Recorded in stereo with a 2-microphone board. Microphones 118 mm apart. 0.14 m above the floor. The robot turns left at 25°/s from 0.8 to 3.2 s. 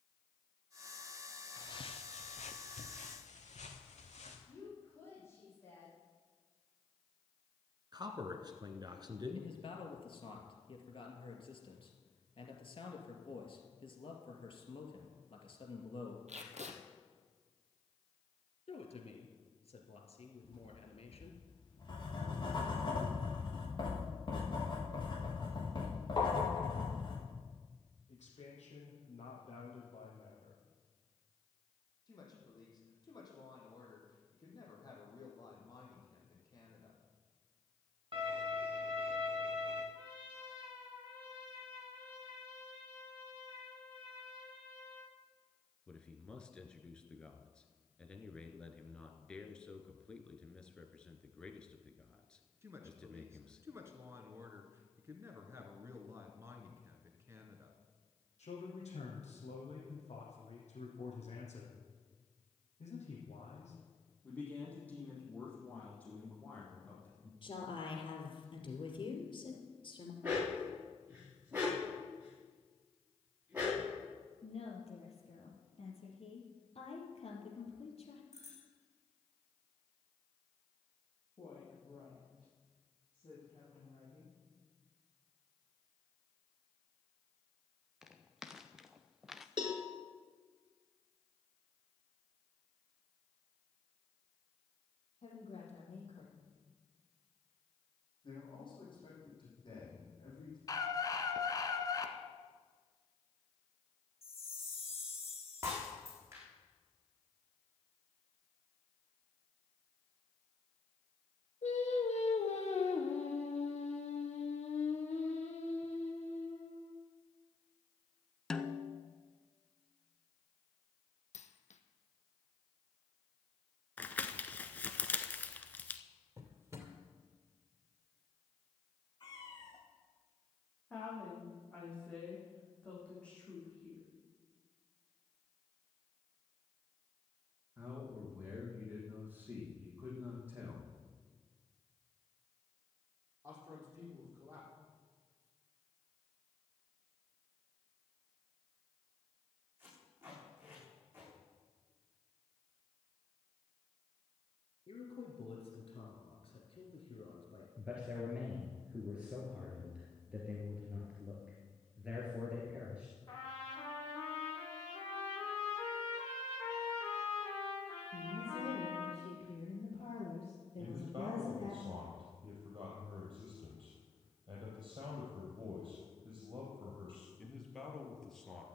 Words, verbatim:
Copper, exclaimed In Oxenden. his battle with the Saint, he had forgotten her existence, and at the sound of her voice, his love for her smote him like a sudden blow. Show it to me, said Blasi with more animation. Expansion not bounded by matter. Too much police, too much law and order. You could never have a real live mining camp in Canada. But if he must introduce the gods, at any rate let him not dare so completely to misrepresent the greatest of the gods, Too much as to make him police, too much law and order. You could never have a real live mining camp in Canada. Sheldon returned slowly and thoughtfully to report his answer. Isn't he wise? We began to deem it worthwhile to inquire of him. Shall I have ado with you, said Sir No, dearest girl, answered he. I come to complete your... Quite right, said Captain Writing. Heaven grant I may, Colonel. They are also expected to beg every time. Having, I say, felt the truth here. How or where he did not see, he could not tell. Ostrog's people have collapsed. Iroquois bullets and tomahawks had killed the Hurons by... But there were many who were so hardened that they would not look. Therefore they perished. Minutes later, she appeared in the parlors. There In his battle with the Saint, he had forgotten her existence, and at the sound of her voice, his love for her... In his battle with the Saint,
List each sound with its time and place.
1.6 s footsteps: 25° left (ahead or behind), 0.7 m; by 4.4 s 80° left, 4 m
4.5 s a woman speaking: 20° left (ahead or behind), 7.5 m
7.9 s a man speaking: 35° right (ahead or behind), 1.7 m
9.3 s a man speaking: 50° left (ahead or behind), 2.5 m
16.3 s tape being pulled: 75° right (ahead or behind), 1.7 m
18.7 s a woman speaking: 60° left (ahead or behind), 2.5 m
20.4 s writing: 40° left (ahead or behind), 7.5 m
26.2 s tapping: 40° left (ahead or behind), 3 m
28.1 s a man speaking: 70° left (ahead or behind), 4.5 m
32.1 s a woman speaking: 35° left (ahead or behind), 4.5 m
38.1 s a violin: 50° right (ahead or behind), 4 m
39.9 s a trumpet: 35° right (ahead or behind), 4.5 m
45.9 s a man speaking: 5° left (ahead or behind), 1.6 m
52.6 s a woman speaking: 20° right (ahead or behind), 1.9 m
58.4 s a man speaking: 70° left (ahead or behind), 5 m
64.2 s a man speaking: 10° left (ahead or behind), 5.5 m
67.4 s a woman speaking: 45° left (ahead or behind), 3 m
70.2 s a dog barking: 15° right (ahead or behind), 7 m
74.4 s a woman speaking: 60° left (ahead or behind), 3.5 m
78.3 s a bicycle bell: 80° left, 6 m
81.4 s a woman speaking: 40° left (ahead or behind), 6 m
88.0 s footsteps: 5° right (ahead or behind), 1.9 m
89.6 s a cowbell: 40° right (ahead or behind), 2 m
95.2 s a woman speaking: 65° left (ahead or behind), 4.5 m
98.2 s a man speaking: 40° left (ahead or behind), 7.5 m
100.7 s a scream: 30° left (ahead or behind), 1.6 m
104.2 s a chime: 55° left (ahead or behind), 1.7 m
105.6 s breaking glass: 25° right (ahead or behind), 5.5 m
111.6 s singing: 75° left (ahead or behind), 2.5 m
118.5 s a snare drum: 5° left (ahead or behind), 0.8 m
121.3 s a dropped coin: 85° left, 1.1 m
124.0 s crumpling: 15° left (ahead or behind), 0.9 m
126.4 s a drawer: 25° right (ahead or behind), 2.5 m
129.2 s a cat meowing: 40° left (ahead or behind), 3 m
130.9 s a woman speaking: 10° left (ahead or behind), 7.5 m
137.8 s a man speaking: 15° right (ahead or behind), 5 m
143.4 s a man speaking: 20° right (ahead or behind), 6.5 m
149.8 s tape being pulled: 15° right (ahead or behind), 7.5 m
154.9 s a man speaking: 55° left (ahead or behind), 2.5 m
157.8 s a man speaking: 10° right (ahead or behind), 2.5 m
163.3 s a trumpet: 30° left (ahead or behind), 6.5 m
168.1 s a woman speaking: 55° left (ahead or behind), 3 m
170.8 s a man speaking: 40° right (ahead or behind), 4 m
177.4 s a man speaking: 5° left (ahead or behind), 3.5 m